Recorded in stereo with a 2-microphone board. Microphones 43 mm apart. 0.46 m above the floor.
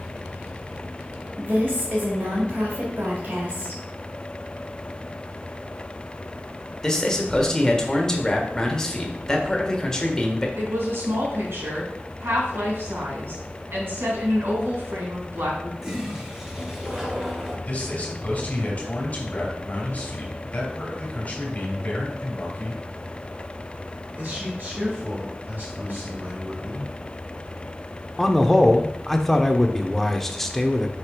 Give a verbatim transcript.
This is a non-profit broadcast. This I supposed he had torn to wrap around his feet, that part of the country being ba- It was a small picture, half life-size, and set in an oval frame of black wood. This they supposed he had torn to wrap around his feet, that part of the country being barren and rocky. Is she cheerful? Asked Lucy languidly. On the whole, I thought I would be wise to stay with a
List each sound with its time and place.
1.4 s a woman speaking: 50° right (ahead or behind), 1.9 m
6.8 s a man speaking: 15° left (ahead or behind), 1.3 m
10.6 s a woman speaking: 70° right (ahead or behind), 3 m
15.8 s a toilet flushing: 10° right (ahead or behind), 1.8 m
17.7 s a man speaking: 35° left (ahead or behind), 3 m
24.2 s a man speaking: 50° right (ahead or behind), 2 m
28.2 s a man speaking: 5° left (ahead or behind), 0.7 m